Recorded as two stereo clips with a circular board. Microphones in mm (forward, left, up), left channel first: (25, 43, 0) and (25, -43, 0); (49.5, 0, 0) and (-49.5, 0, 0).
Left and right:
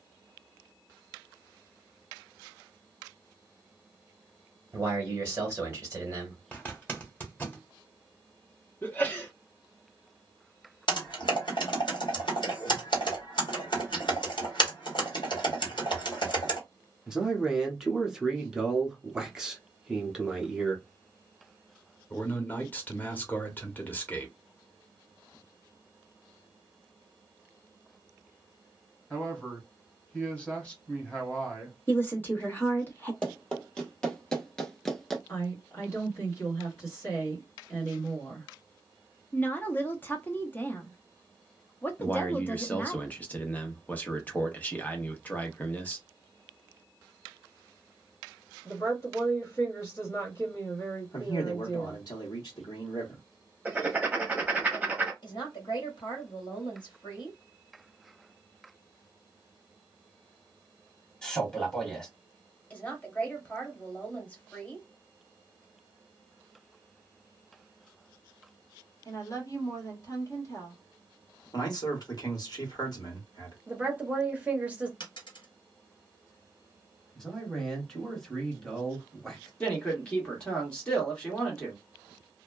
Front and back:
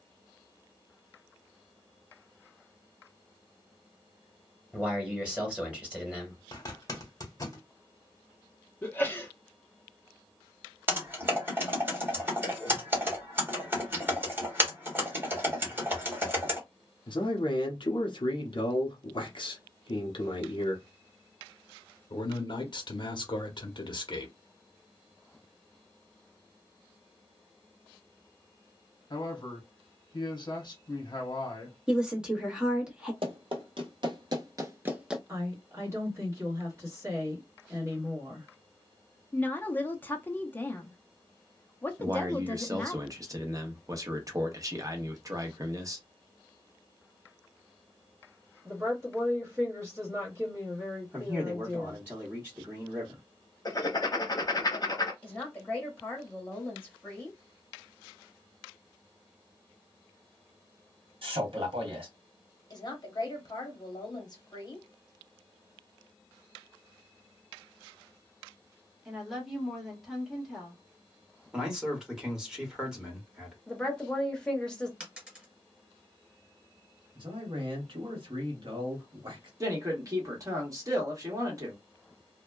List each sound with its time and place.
4.7 s a man speaking: 110° right, 1.3 m
6.5 s a zipper: 25° left, 1.1 m
8.8 s a sneeze: 45° left, 0.8 m
10.9 s typing on a keyboard: 110° left, 1.2 m
17.1 s a man speaking: 10° right, 1.0 m
22.1 s a man speaking: 25° left, 0.9 m
29.1 s a man speaking: 15° left, 1.3 m
31.9 s a woman speaking: 115° left, 1.1 m
33.2 s running footsteps: 170° left, 1.2 m; by 35.2 s 135° left, 0.5 m
35.3 s a woman speaking: 130° left, 1.4 m
39.3 s a woman speaking: 50° left, 0.5 m
42.0 s a man speaking: 150° left, 0.7 m
48.6 s a woman speaking: 130° left, 1.5 m
51.1 s a man speaking: 110° left, 1.1 m
53.6 s writing: 25° right, 0.8 m
55.2 s a woman speaking: 80° left, 1.1 m
61.2 s a man speaking: 170° left, 1.5 m
62.7 s a woman speaking: 20° left, 1.2 m
69.0 s a woman speaking: 95° left, 1.4 m
71.5 s a man speaking: 95° left, 1.3 m
73.7 s a woman speaking: 65° right, 0.9 m
75.0 s a dropped coin: 100° left, 1.3 m
77.2 s a man speaking: 175° left, 1.4 m
79.6 s a man speaking: 160° left, 1.3 m